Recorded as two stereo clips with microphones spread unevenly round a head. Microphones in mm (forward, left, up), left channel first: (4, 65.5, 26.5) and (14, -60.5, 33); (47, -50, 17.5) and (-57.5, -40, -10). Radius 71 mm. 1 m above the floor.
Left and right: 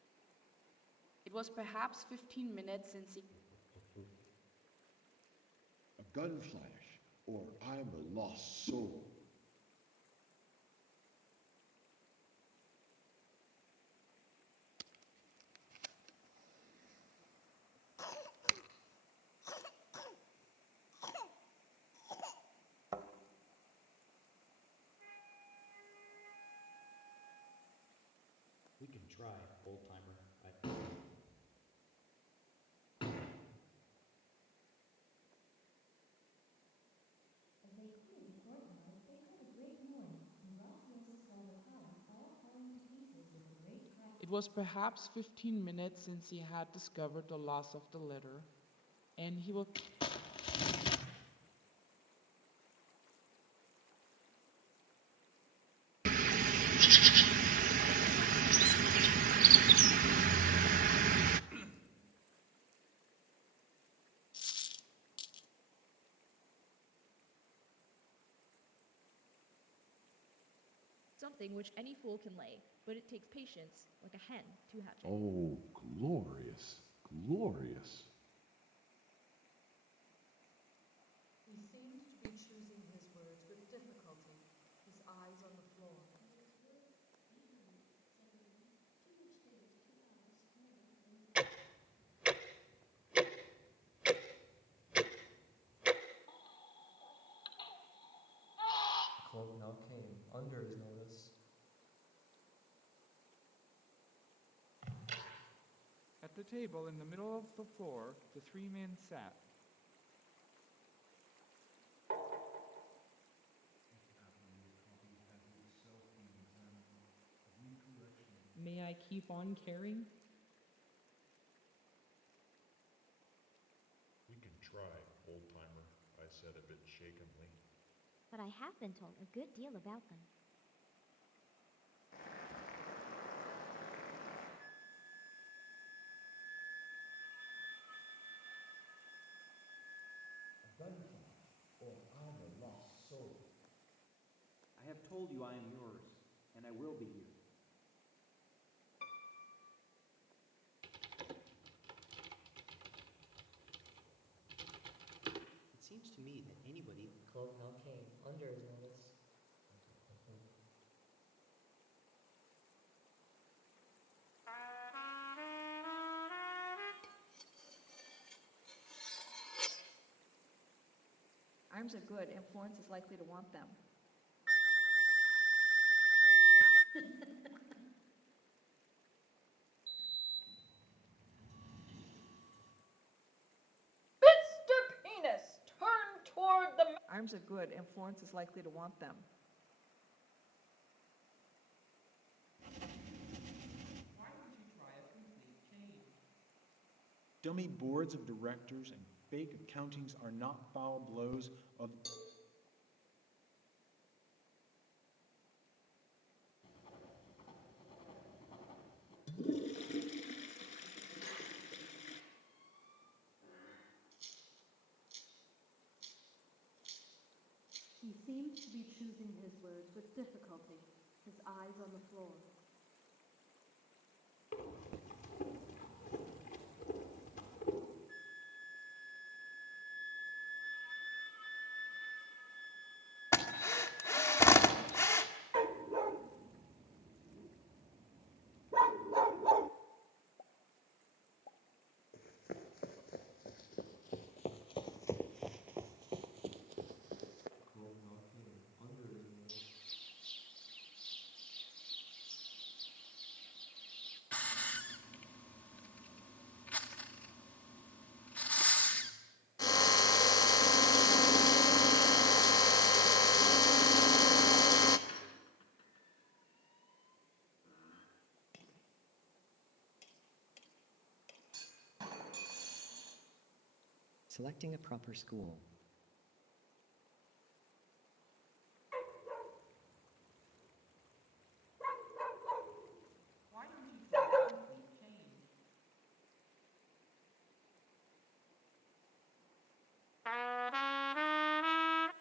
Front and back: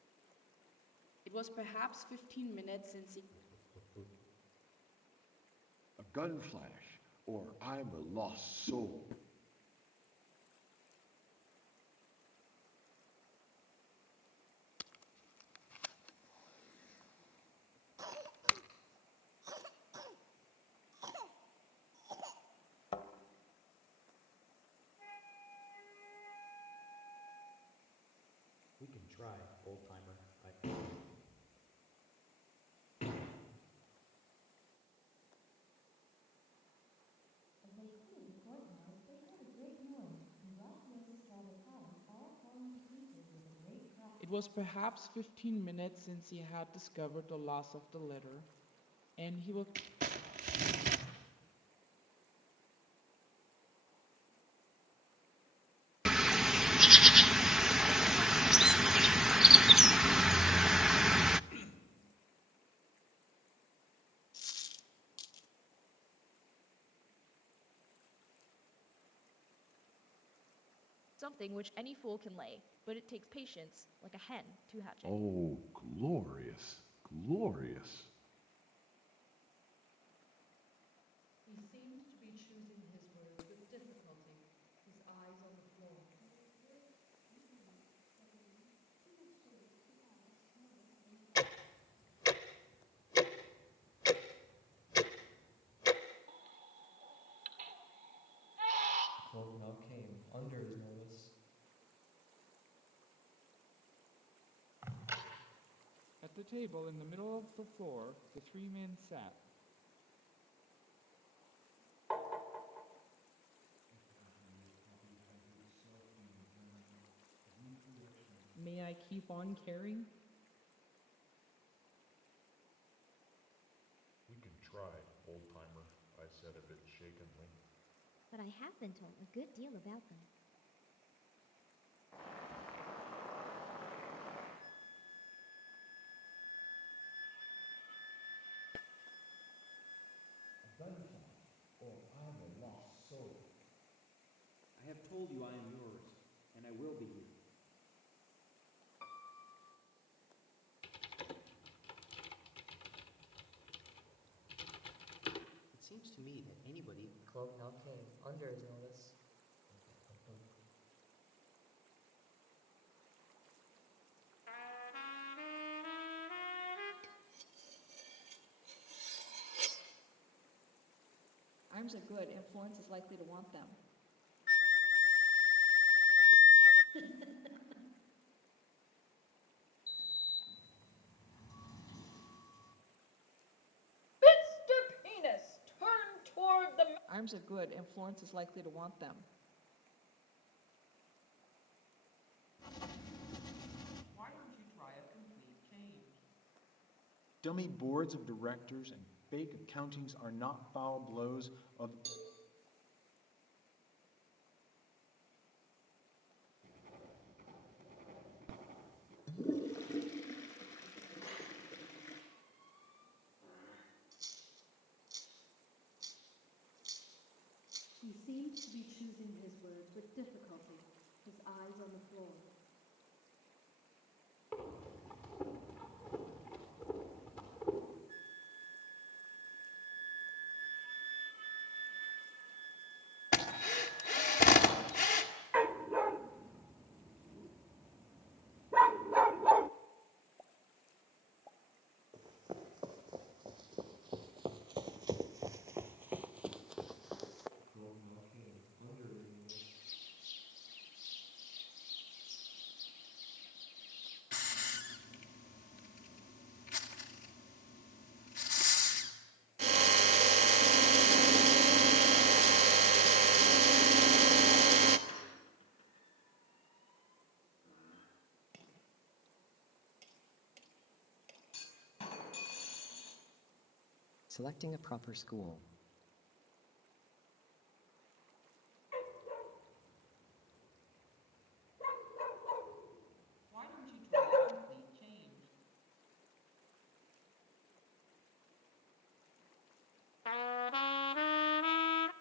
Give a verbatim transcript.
It was perhaps fifteen minutes since he... A gun flash, or I'm a lost soul. We can try, old-timer. I... It was perhaps fifteen minutes since he had discovered the loss of the letter, and he will... Something which any fool can lay, but it takes patience, like a hen, to hatch it. Oh, glorious, glorious. He seemed to be choosing his words with difficulty, his eyes on the floor. The cloak now came under his notice. At the table in the middle of the floor, the three men sat. May I keep on caring? We can try, old-timer, I said a bit shakenly. But I have been told a good deal about them. A gun flash, or I'm a lost soul. I have told you I am yours, and I will be here. It seems to me that anybody... The cloak now came under his notice. Arms are good, and Florence is likely to want them. Mister Penis, turn toward the... Arms are good, and Florence is likely to want them. Why don't you try a complete change? Dummy boards of directors and fake accountings are not foul blows of... He seemed to be choosing his words with difficulty, his eyes on the floor. Selecting a proper school. Why don't you try a complete change?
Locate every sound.
1.3 s a woman speaking: straight ahead, 1.8 m
3.3 s laughter: 60° left, 2 m
6.0 s a man speaking: 115° right, 2 m
8.7 s a whoosh: 20° left, 5.5 m
14.8 s tape being pulled: 70° right, 0.6 m
18.0 s a cough: 150° left, 0.9 m
22.9 s a thud: 25° right, 1.8 m
25.0 s a flute: 70° right, 1.9 m
28.8 s a man speaking: 60° left, 2.5 m
30.6 s a door slam: 40° left, 9.5 m
37.6 s a woman speaking: 70° left, 6 m
44.2 s a woman speaking: 50° left, 1.1 m
49.8 s crumpling: 150° left, 1.2 m
56.0 s a bird: 105° right, 0.8 m
61.5 s throat clearing: 5° right, 1.2 m
64.3 s a dropped coin: 40° left, 0.5 m
71.2 s a woman speaking: 105° right, 0.9 m
75.0 s a man speaking: 125° right, 1.0 m
81.5 s a woman speaking: 30° left, 5.5 m
86.2 s a woman speaking: 70° left, 8 m
91.3 s ticking: 10° right, 0.9 m
96.3 s a baby crying: 155° left, 2 m
99.2 s a man speaking: 35° left, 4 m
104.8 s ticking: 120° right, 4.5 m
106.2 s a man speaking: 175° right, 1.2 m
112.1 s tapping: 100° right, 4.5 m
113.9 s a man speaking: straight behind, 5.5 m
118.5 s a woman speaking: 55° left, 1.1 m
124.3 s a man speaking: 75° left, 3.5 m
128.3 s a woman speaking: 15° left, 1.0 m
132.1 s boiling: 75° left, 8.5 m
134.6 s a flute: 10° right, 3 m
140.6 s a man speaking: 45° left, 4 m
144.8 s a man speaking: 20° left, 2.5 m
149.0 s a piano: 75° left, 2 m
150.8 s typing on a keyboard: 35° right, 1.4 m
155.7 s a man speaking: 50° right, 2.5 m
157.2 s a man speaking: 130° right, 4.5 m
159.7 s laughter: 110° right, 6 m
164.5 s a trumpet: 25° left, 3 m
167.0 s cutlery clinking: straight behind, 1.9 m
171.7 s a woman speaking: 165° right, 1.7 m
174.5 s a flute: 5° right, 0.9 m
176.9 s a giggle: 170° right, 4 m
179.9 s a sliding door: 55° right, 3 m
184.2 s a shout: 5° left, 0.5 m
187.1 s a woman speaking: 160° right, 1.4 m
192.6 s writing: 60° right, 1.9 m
194.1 s a woman speaking: 80° right, 9.5 m
197.4 s a man speaking: 50° right, 1.4 m
202.1 s a cowbell: 170° right, 4 m
206.6 s writing: 150° left, 5.5 m
209.3 s a toilet flushing: 60° left, 2.5 m
211.2 s a squeak: 65° left, 10 m
214.1 s a dropped coin: 130° right, 3.5 m
218.0 s a woman speaking: 10° right, 2.5 m
224.5 s breathing: 75° left, 4 m
228.1 s a flute: straight behind, 3 m
233.3 s a drill: 25° left, 1.9 m
235.5 s a dog barking: 95° right, 0.5 m
240.4 s a pop: 85° left, 1.0 m
242.1 s running footsteps: 110° left, 3 m; by 247.5 s 85° right, 2.0 m
247.6 s a man speaking: 150° left, 8 m
249.5 s a bird: 15° left, 2 m
254.3 s a hiss: 15° left, 2 m
259.6 s a drill: 155° left, 1.3 m
265.1 s a squeak: 45° left, 4.5 m
268.5 s chopping: 135° left, 5 m
271.5 s a clunk: 30° right, 5.5 m
274.3 s a man speaking: 60° right, 1.1 m
278.9 s a dog barking: 10° left, 1.5 m
283.5 s a woman speaking: 160° right, 6.5 m
290.2 s a trumpet: 5° left, 0.5 m